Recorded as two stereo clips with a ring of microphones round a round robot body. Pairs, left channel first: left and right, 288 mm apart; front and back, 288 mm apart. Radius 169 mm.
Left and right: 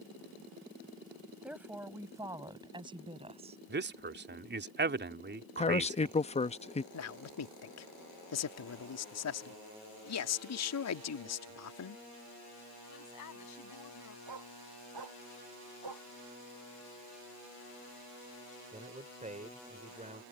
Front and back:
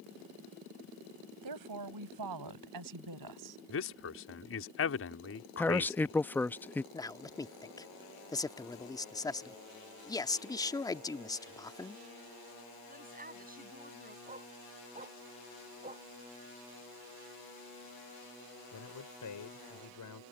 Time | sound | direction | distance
1.4 | a woman speaking | 175° right | ?
3.7 | a man speaking | 40° right | ?
5.6 | a man speaking | 75° left | ?
6.9 | a man speaking | 75° left | ?
12.9 | a woman speaking | 120° left | ?
14.3 | a dog barking | 110° right | ?
18.7 | a man speaking | 25° right | ?